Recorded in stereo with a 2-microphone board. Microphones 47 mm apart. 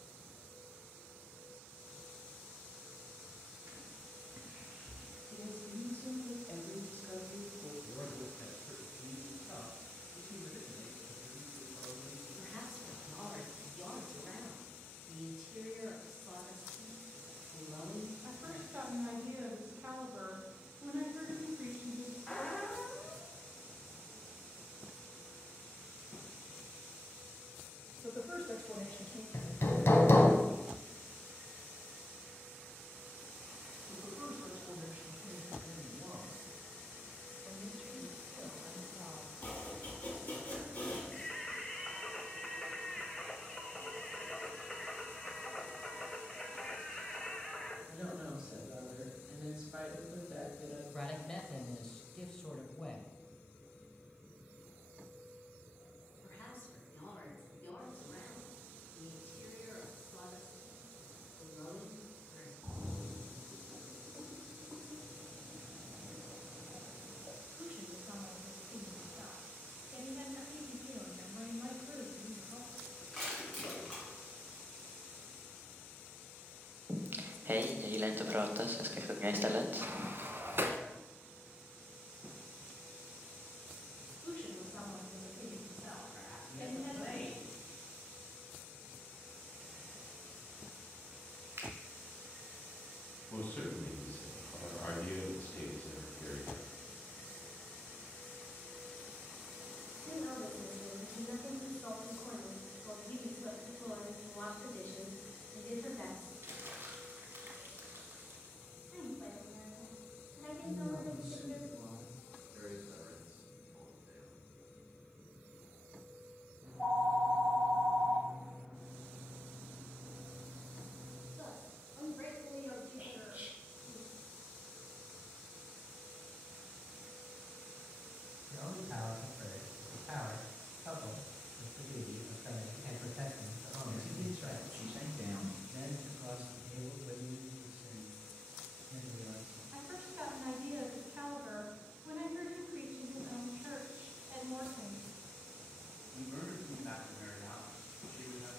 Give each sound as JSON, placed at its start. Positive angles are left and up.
{"t": 3.7, "sound": "footsteps", "side_deg": -55, "distance_m": 1.0}
{"t": 5.3, "sound": "a woman speaking", "side_deg": 45, "distance_m": 1.5}
{"t": 7.8, "sound": "a man speaking", "side_deg": 50, "distance_m": 2.0}
{"t": 12.4, "sound": "a woman speaking", "side_deg": 5, "distance_m": 2.5}
{"t": 18.2, "sound": "a woman speaking", "side_deg": -25, "distance_m": 1.5}
{"t": 22.3, "sound": "a squeak", "side_deg": 15, "distance_m": 0.7}
{"t": 28.0, "sound": "a woman speaking", "side_deg": 20, "distance_m": 1.1}
{"t": 29.3, "sound": "hammering", "side_deg": 65, "distance_m": 0.8}
{"t": 33.9, "sound": "a woman speaking", "side_deg": -35, "distance_m": 2.5}
{"t": 37.4, "sound": "a woman speaking", "side_deg": -5, "distance_m": 1.1}
{"t": 39.4, "sound": "chopping", "side_deg": 35, "distance_m": 2.0}
{"t": 41.1, "sound": "singing", "side_deg": 10, "distance_m": 0.7}
{"t": 47.9, "sound": "a woman speaking", "side_deg": -20, "distance_m": 1.9}
{"t": 50.9, "sound": "a man speaking", "side_deg": 15, "distance_m": 1.0}
{"t": 56.2, "sound": "a woman speaking", "side_deg": 40, "distance_m": 2.0}
{"t": 62.6, "sound": "a splash", "side_deg": -35, "distance_m": 1.3}
{"t": 67.6, "sound": "a woman speaking", "side_deg": -30, "distance_m": 1.3}
{"t": 73.1, "sound": "crushing", "side_deg": 5, "distance_m": 3.0}
{"t": 76.9, "sound": "singing", "side_deg": -45, "distance_m": 0.5}
{"t": 79.8, "sound": "a sliding door", "side_deg": -55, "distance_m": 0.6}
{"t": 84.2, "sound": "a woman speaking", "side_deg": 35, "distance_m": 3.0}
{"t": 86.1, "sound": "a man speaking", "side_deg": 15, "distance_m": 3.5}
{"t": 91.6, "sound": "a finger snap", "side_deg": -50, "distance_m": 1.5}
{"t": 93.3, "sound": "a man speaking", "side_deg": 35, "distance_m": 1.7}
{"t": 99.9, "sound": "a woman speaking", "side_deg": 30, "distance_m": 3.0}
{"t": 106.4, "sound": "crumpling", "side_deg": -55, "distance_m": 1.3}
{"t": 108.9, "sound": "a woman speaking", "side_deg": 25, "distance_m": 2.5}
{"t": 110.6, "sound": "a woman speaking", "side_deg": -10, "distance_m": 3.0}
{"t": 112.5, "sound": "a man speaking", "side_deg": -30, "distance_m": 1.5}
{"t": 116.6, "sound": "a phone ringing", "side_deg": -15, "distance_m": 3.0}
{"t": 121.4, "sound": "a woman speaking", "side_deg": 45, "distance_m": 2.5}
{"t": 123.0, "sound": "whispering", "side_deg": -40, "distance_m": 1.7}
{"t": 128.5, "sound": "a man speaking", "side_deg": 0, "distance_m": 2.5}
{"t": 133.9, "sound": "a man speaking", "side_deg": -25, "distance_m": 0.9}
{"t": 135.7, "sound": "a man speaking", "side_deg": -30, "distance_m": 1.4}
{"t": 139.7, "sound": "a woman speaking", "side_deg": -35, "distance_m": 2.5}
{"t": 146.1, "sound": "a man speaking", "side_deg": 30, "distance_m": 2.5}